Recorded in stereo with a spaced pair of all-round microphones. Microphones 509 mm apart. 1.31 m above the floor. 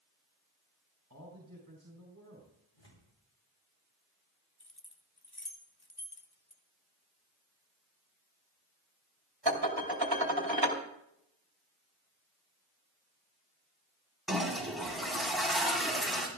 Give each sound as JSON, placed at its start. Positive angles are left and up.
{"t": 1.1, "sound": "a man speaking", "side_deg": -30, "distance_m": 4.5}
{"t": 2.7, "sound": "tearing paper", "side_deg": 60, "distance_m": 8.5}
{"t": 4.6, "sound": "keys jangling", "side_deg": 50, "distance_m": 1.3}
{"t": 9.4, "sound": "dishes clattering", "side_deg": -55, "distance_m": 2.5}
{"t": 14.3, "sound": "a toilet flushing", "side_deg": 0, "distance_m": 4.5}